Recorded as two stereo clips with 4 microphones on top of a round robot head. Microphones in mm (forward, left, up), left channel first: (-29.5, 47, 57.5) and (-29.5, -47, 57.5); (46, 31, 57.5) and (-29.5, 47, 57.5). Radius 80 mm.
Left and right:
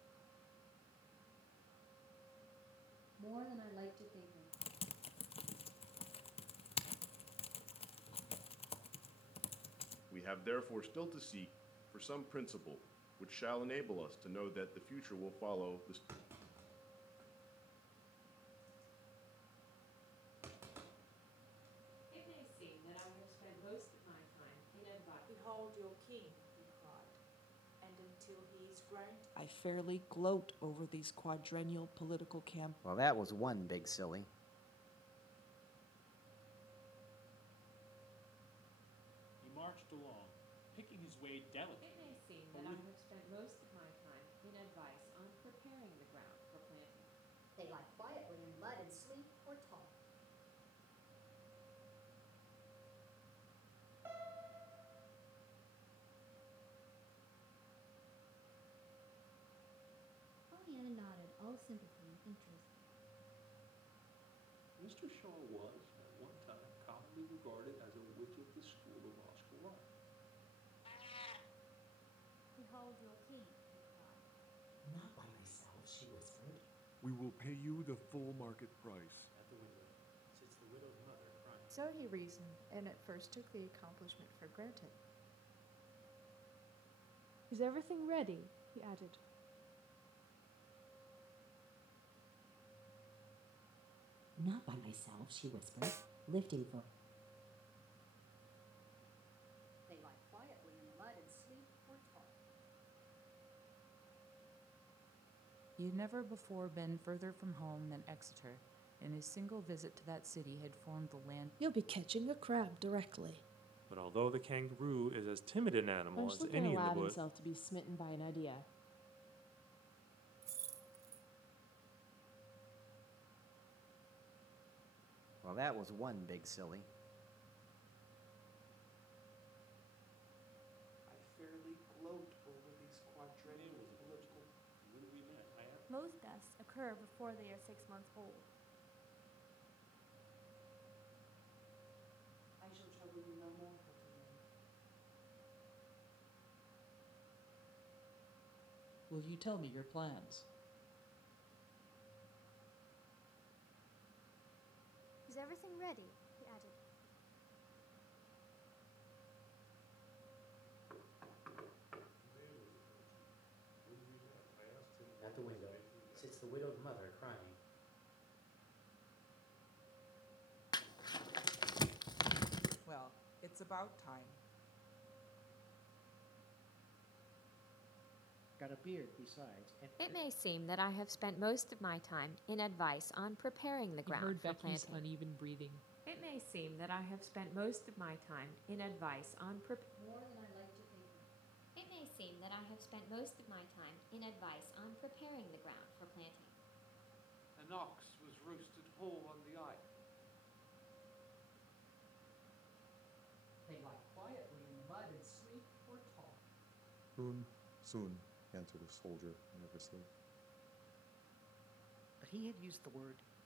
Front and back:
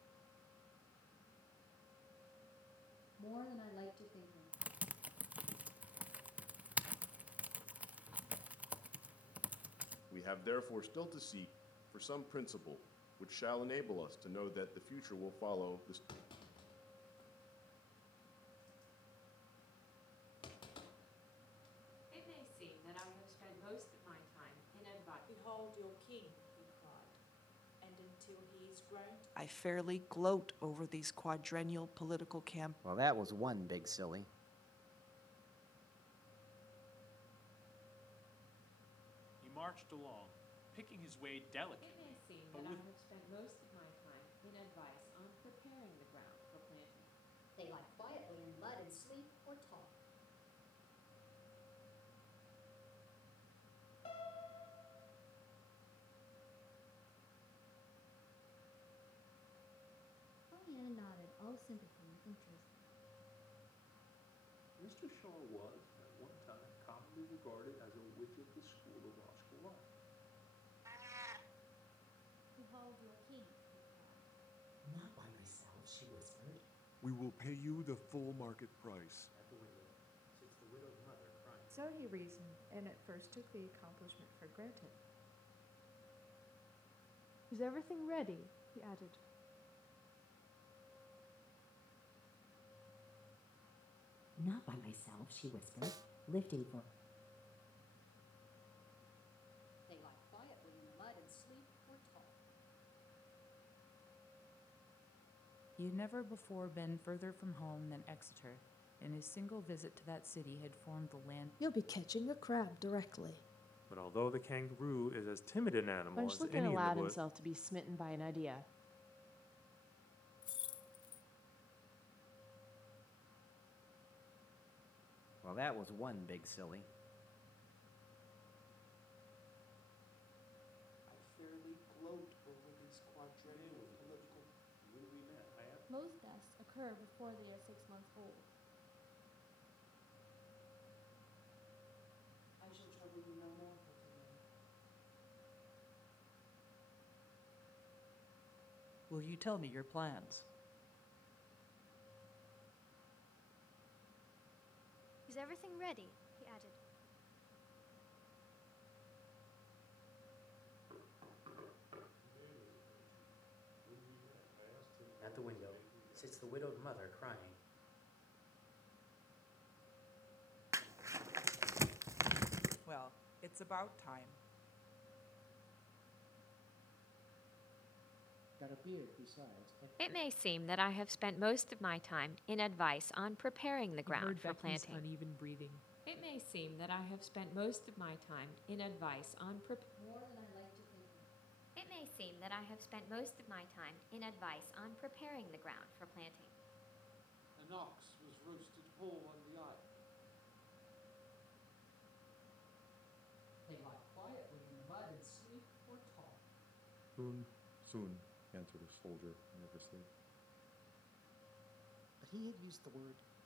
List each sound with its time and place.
3.2 s a woman speaking: 35° right, 2.5 m
4.5 s typing on a keyboard: 95° left, 0.9 m
10.1 s a man speaking: 10° left, 1.5 m
16.1 s a clunk: 25° right, 3.5 m
22.1 s a woman speaking: 65° left, 9.5 m
25.3 s a woman speaking: 30° right, 4 m
29.4 s a woman speaking: 75° left, 0.7 m
32.8 s a man speaking: 135° left, 0.7 m
39.4 s a man speaking: 70° left, 2 m
41.8 s a woman speaking: 45° right, 2 m
47.6 s a woman speaking: 30° right, 5 m
54.0 s a piano: 20° right, 3 m
60.5 s a woman speaking: 50° right, 1.7 m
64.8 s a man speaking: 70° right, 3 m
70.8 s a cat meowing: 115° left, 1.5 m
72.6 s a woman speaking: 155° left, 2 m
74.8 s a woman speaking: 135° left, 5.5 m
77.0 s a man speaking: 30° left, 0.6 m
79.3 s a man speaking: 85° right, 3.5 m
81.7 s a woman speaking: 140° right, 1.4 m
87.5 s a woman speaking: 95° right, 0.5 m
94.4 s a woman speaking: 80° right, 1.1 m
95.8 s a snare drum: 150° right, 0.5 m
99.9 s a woman speaking: 20° right, 2.5 m
105.8 s a woman speaking: 55° right, 0.9 m
111.6 s a woman speaking: 60° right, 0.9 m
113.9 s a man speaking: 70° right, 0.8 m
116.2 s a woman speaking: 90° left, 0.6 m
120.4 s keys jangling: 30° right, 0.5 m
125.4 s a man speaking: 60° right, 0.9 m
131.1 s a woman speaking: 5° right, 3.5 m
133.4 s a man speaking: 75° right, 2.5 m
135.9 s a woman speaking: 155° right, 1.4 m
142.6 s a woman speaking: 25° right, 5 m
149.1 s a woman speaking: 55° left, 1.2 m
155.3 s a woman speaking: 65° left, 0.7 m
160.9 s knocking: 175° left, 5 m
162.2 s a man speaking: 145° left, 4.5 m
165.2 s a man speaking: 35° left, 4 m
170.7 s crumpling: 125° left, 0.8 m
172.9 s a woman speaking: 40° left, 1.3 m
178.6 s a man speaking: 165° right, 1.4 m
180.0 s a woman speaking: 65° left, 0.5 m
184.1 s a woman speaking: 70° right, 0.5 m
186.1 s a woman speaking: 20° right, 1.0 m
190.0 s a woman speaking: 45° right, 6 m
191.8 s a woman speaking: 60° left, 2 m
197.6 s a man speaking: 165° left, 3 m
203.7 s a woman speaking: 10° right, 6 m
207.2 s a man speaking: 130° right, 0.9 m
212.2 s a man speaking: 165° right, 1.2 m